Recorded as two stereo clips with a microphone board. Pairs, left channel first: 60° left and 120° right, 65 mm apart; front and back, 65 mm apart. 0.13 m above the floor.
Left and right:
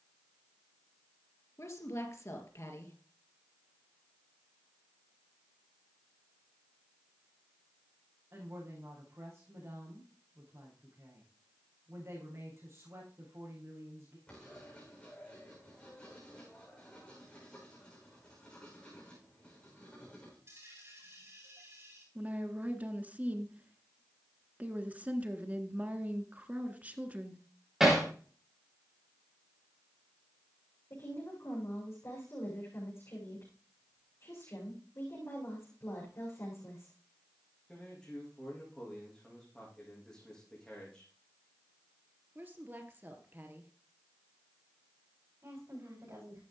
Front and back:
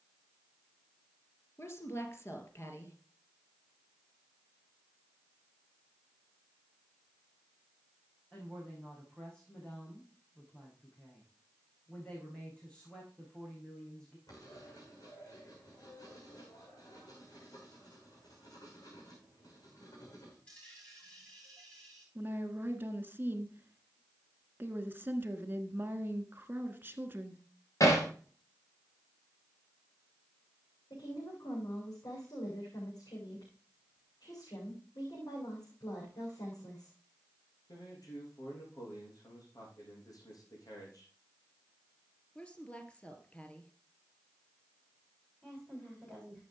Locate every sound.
1.6 s a woman speaking: 35° left, 2.5 m
8.3 s a woman speaking: 75° right, 7.5 m
14.3 s writing: 15° right, 6.5 m
20.5 s a dropped coin: 75° right, 9 m
22.1 s a woman speaking: 160° right, 1.2 m
27.8 s hammering: 35° right, 5 m
30.9 s a woman speaking: 10° left, 7 m
37.7 s a man speaking: 20° right, 6 m
42.4 s a woman speaking: 70° right, 2 m
45.4 s a woman speaking: 75° right, 9 m